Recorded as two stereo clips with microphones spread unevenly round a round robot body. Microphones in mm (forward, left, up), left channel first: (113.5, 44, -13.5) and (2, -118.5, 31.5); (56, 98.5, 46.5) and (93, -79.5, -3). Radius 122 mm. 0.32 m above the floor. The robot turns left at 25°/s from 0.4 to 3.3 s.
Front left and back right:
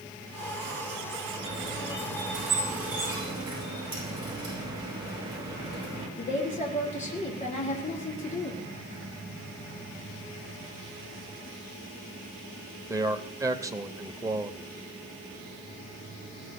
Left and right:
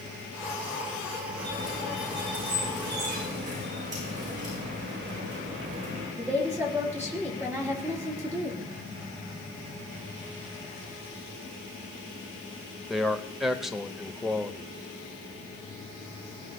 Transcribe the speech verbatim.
The babies are going to sleep and I have nothing to do. They are excellent in quality.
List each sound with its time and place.
1.4 s a squeak: 5° right, 9.5 m; by 6.1 s 55° right, 9.5 m
6.2 s a woman speaking: straight ahead, 5.5 m
12.9 s a man speaking: 40° right, 0.8 m